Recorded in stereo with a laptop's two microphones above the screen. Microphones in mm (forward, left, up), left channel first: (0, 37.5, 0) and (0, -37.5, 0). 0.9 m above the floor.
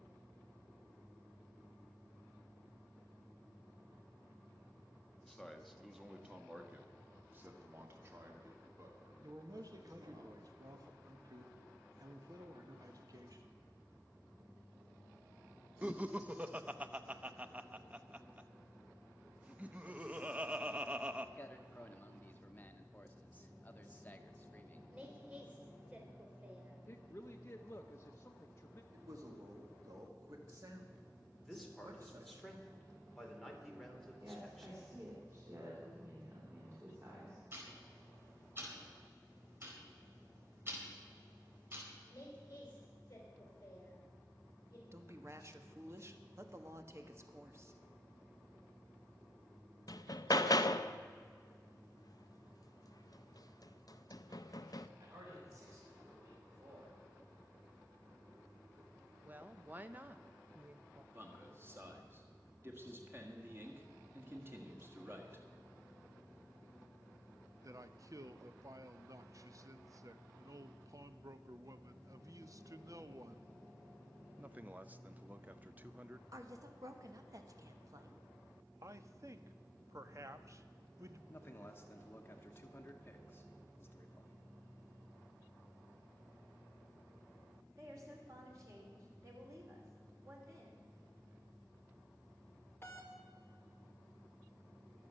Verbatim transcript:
Besides, it was only Tom Larkin who said they wanted to try and do it, but... They were mostly country boys, well from country, and with little or no education. Scattered prone among these were men and horses. Others staggered screaming. Make haste, said Hosea. It really did look as if something tremendous. It was a low, dull, quick sound. This part has been strengthened by the nightly rounds of inspection. Yes, I see it. She had it into his eyes. Make haste, said Hosea. Don't be rash or foolish. Let the law take its course. Well, why not? Bungo sighs, dips his pen in the ink, and continues to write. That I killed a vile, noxious insect, an old pawnbroker woman of use to no one. Nothing less than to look after two hundred... Are you so broken up that you can't play? I think, perhaps, we'd... Nothing less than to look after two hundred pigs, is the reply. They are so fond of change, they will leave us. What then?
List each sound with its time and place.
5.2 s a man speaking: 10° left (ahead or behind), 1.8 m; by 10.2 s 55° right (ahead or behind), 3 m
9.2 s a man speaking: 55° right (ahead or behind), 1.5 m
15.8 s laughter: 20° right (ahead or behind), 0.6 m
21.4 s a man speaking: 25° left (ahead or behind), 0.9 m
24.9 s a woman speaking: 20° right (ahead or behind), 4 m
26.9 s a woman speaking: 35° left (ahead or behind), 0.7 m
28.9 s a man speaking: 55° right (ahead or behind), 1.9 m
31.4 s a man speaking: 5° left (ahead or behind), 3.5 m
34.2 s a woman speaking: 40° right (ahead or behind), 3.5 m
37.5 s ticking: 30° right (ahead or behind), 4.5 m
42.1 s a woman speaking: 35° left (ahead or behind), 5 m
44.9 s a woman speaking: 35° right (ahead or behind), 1.5 m
49.9 s hammering: 55° left (ahead or behind), 0.5 m
55.0 s a man speaking: 40° right (ahead or behind), 4.5 m
59.2 s a woman speaking: 25° right (ahead or behind), 0.7 m
61.1 s a man speaking: 35° right (ahead or behind), 1.6 m
67.6 s a man speaking: 50° right (ahead or behind), 0.6 m
74.4 s a man speaking: 25° right (ahead or behind), 0.6 m
76.3 s a woman speaking: 50° right (ahead or behind), 1.4 m
78.8 s a man speaking: 45° right (ahead or behind), 1.0 m
81.3 s a man speaking: 30° left (ahead or behind), 0.9 m
87.8 s a woman speaking: 50° right (ahead or behind), 3 m
92.8 s a doorbell: 30° left (ahead or behind), 1.8 m